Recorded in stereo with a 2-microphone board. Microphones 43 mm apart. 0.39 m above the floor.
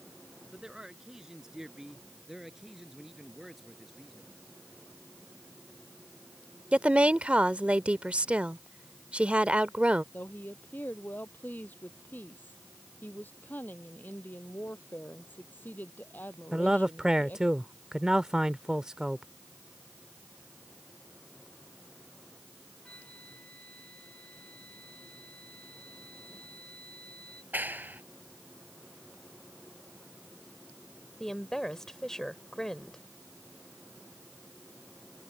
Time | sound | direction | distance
0.5 | a man speaking | 15° right (ahead or behind) | ?
6.7 | a woman speaking | 30° right (ahead or behind) | ?
10.1 | a woman speaking | 45° left (ahead or behind) | ?
16.5 | a man speaking | 15° right (ahead or behind) | ?
22.9 | a flute | 25° left (ahead or behind) | ?
27.5 | a clap | 45° right (ahead or behind) | ?
31.2 | a woman speaking | 10° left (ahead or behind) | ?